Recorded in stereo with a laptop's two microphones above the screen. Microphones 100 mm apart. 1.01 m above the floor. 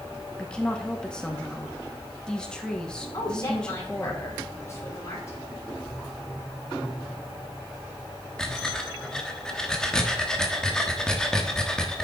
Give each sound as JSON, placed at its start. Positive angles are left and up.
{"t": 0.4, "sound": "a woman speaking", "side_deg": 10, "distance_m": 1.9}
{"t": 3.1, "sound": "a woman speaking", "side_deg": 30, "distance_m": 3.0}
{"t": 8.4, "sound": "breathing", "side_deg": 5, "distance_m": 1.0}